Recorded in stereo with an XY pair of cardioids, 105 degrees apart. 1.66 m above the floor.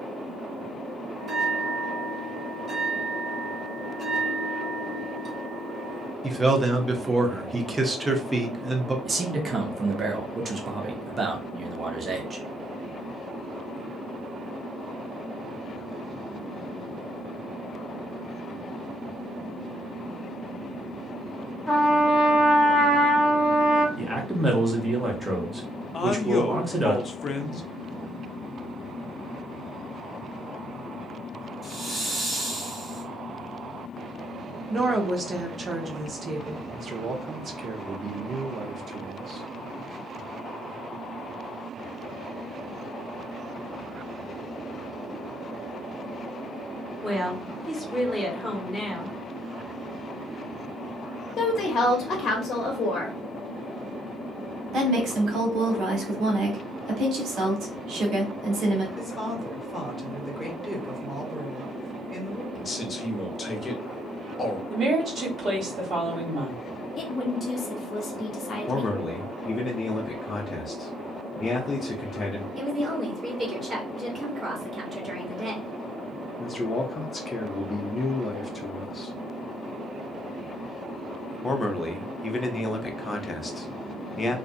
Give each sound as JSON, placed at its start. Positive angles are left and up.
{"t": 1.2, "sound": "a bell", "azimuth_deg": -40, "distance_m": 1.1}
{"t": 6.2, "sound": "a man speaking", "azimuth_deg": -20, "distance_m": 0.7}
{"t": 9.1, "sound": "a man speaking", "azimuth_deg": -35, "distance_m": 0.7}
{"t": 21.7, "sound": "a trumpet", "azimuth_deg": 5, "distance_m": 1.3}
{"t": 24.0, "sound": "a man speaking", "azimuth_deg": -5, "distance_m": 1.1}
{"t": 25.9, "sound": "a man speaking", "azimuth_deg": 45, "distance_m": 0.6}
{"t": 31.6, "sound": "a hiss", "azimuth_deg": -35, "distance_m": 1.6}
{"t": 34.7, "sound": "a woman speaking", "azimuth_deg": -35, "distance_m": 0.9}
{"t": 36.7, "sound": "a man speaking", "azimuth_deg": -45, "distance_m": 0.7}
{"t": 47.0, "sound": "a woman speaking", "azimuth_deg": 5, "distance_m": 1.3}
{"t": 51.4, "sound": "a woman speaking", "azimuth_deg": 50, "distance_m": 0.8}
{"t": 54.7, "sound": "a woman speaking", "azimuth_deg": -65, "distance_m": 1.4}
{"t": 59.0, "sound": "a woman speaking", "azimuth_deg": 5, "distance_m": 1.3}
{"t": 62.5, "sound": "a man speaking", "azimuth_deg": 35, "distance_m": 1.0}
{"t": 64.7, "sound": "a woman speaking", "azimuth_deg": -40, "distance_m": 1.5}
{"t": 67.0, "sound": "a woman speaking", "azimuth_deg": 40, "distance_m": 0.6}
{"t": 68.7, "sound": "a man speaking", "azimuth_deg": 35, "distance_m": 0.5}
{"t": 72.6, "sound": "a woman speaking", "azimuth_deg": -30, "distance_m": 1.6}
{"t": 76.4, "sound": "a man speaking", "azimuth_deg": 35, "distance_m": 0.6}
{"t": 81.4, "sound": "a man speaking", "azimuth_deg": 25, "distance_m": 0.6}